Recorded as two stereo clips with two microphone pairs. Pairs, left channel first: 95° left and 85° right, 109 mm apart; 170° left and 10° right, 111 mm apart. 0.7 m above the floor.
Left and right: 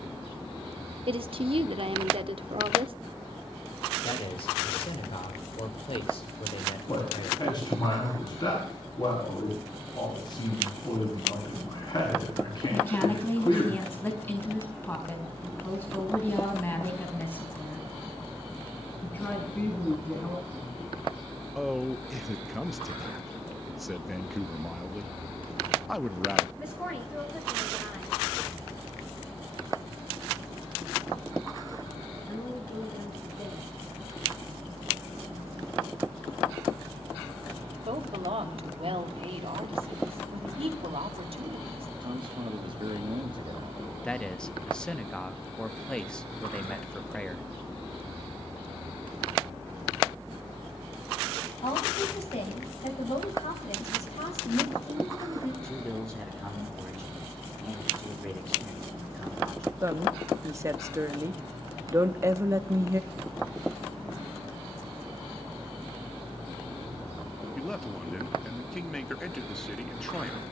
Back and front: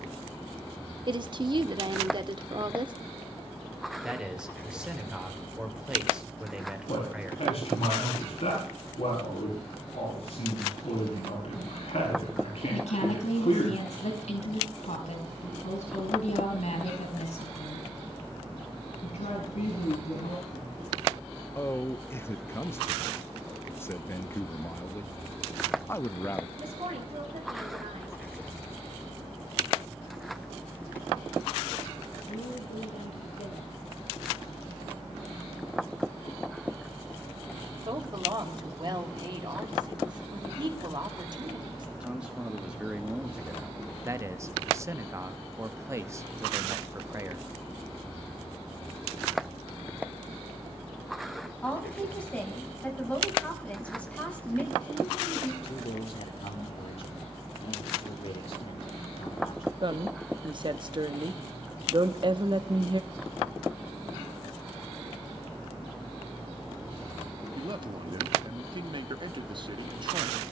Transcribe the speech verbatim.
It is to you that I am indebted for all this. That is, the synagogue, or place where they met for well, prayer. As to my understanding, well, it all seems floating up in my head, I can't Mechanically, his hand slipped into his pocket and closed over the automatic of Mister Ford. He tried feeding you to help you. Oh, if it comes to that, said Vancouver mildly, I would rather... Miss Forty threw a quick one in her eye. You bleeding today. Both belong to well-paid offices with equal opportunities. Tom's father was very willing to help. That is, the synagogue, or place where they met for prayer. All the papers say that the vote of confidence was passed amid scenes of amusement. Two bills had a common origin and, to a great extent, a common object. Son, he said sternly, don't ever let me hear... He left London, and the kingmaker entered the city in triumph.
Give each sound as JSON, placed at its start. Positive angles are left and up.
{"t": 1.1, "sound": "a woman speaking", "azimuth_deg": -55, "distance_m": 1.5}
{"t": 4.0, "sound": "a man speaking", "azimuth_deg": 70, "distance_m": 3.0}
{"t": 6.9, "sound": "a man speaking", "azimuth_deg": 145, "distance_m": 8.0}
{"t": 12.7, "sound": "a woman speaking", "azimuth_deg": 165, "distance_m": 7.0}
{"t": 19.0, "sound": "a woman speaking", "azimuth_deg": 165, "distance_m": 7.0}
{"t": 21.6, "sound": "a man speaking", "azimuth_deg": 175, "distance_m": 0.5}
{"t": 26.6, "sound": "a woman speaking", "azimuth_deg": 30, "distance_m": 5.0}
{"t": 32.3, "sound": "a woman speaking", "azimuth_deg": 150, "distance_m": 8.5}
{"t": 37.9, "sound": "a woman speaking", "azimuth_deg": -55, "distance_m": 4.0}
{"t": 42.0, "sound": "a man speaking", "azimuth_deg": -85, "distance_m": 1.5}
{"t": 44.0, "sound": "a man speaking", "azimuth_deg": 30, "distance_m": 0.7}
{"t": 51.6, "sound": "a woman speaking", "azimuth_deg": 90, "distance_m": 5.0}
{"t": 55.6, "sound": "a man speaking", "azimuth_deg": 180, "distance_m": 2.5}
{"t": 59.8, "sound": "a woman speaking", "azimuth_deg": -25, "distance_m": 1.2}
{"t": 67.5, "sound": "a man speaking", "azimuth_deg": 15, "distance_m": 1.1}